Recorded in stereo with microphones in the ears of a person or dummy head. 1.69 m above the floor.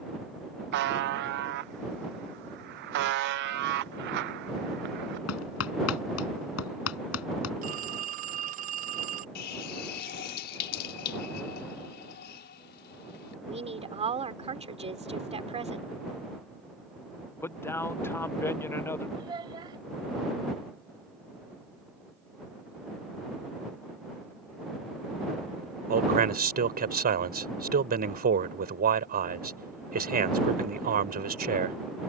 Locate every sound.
0.7 s a buzzer: 60° right (ahead or behind)
5.3 s hammering: 75° left (ahead or behind)
7.6 s a phone ringing: 45° right (ahead or behind)
9.3 s a running tap: 60° left (ahead or behind)
13.4 s a woman speaking: 40° right (ahead or behind)
17.4 s a man speaking: 5° left (ahead or behind)
19.2 s a child speaking: 15° right (ahead or behind)
25.9 s a man speaking: 55° right (ahead or behind)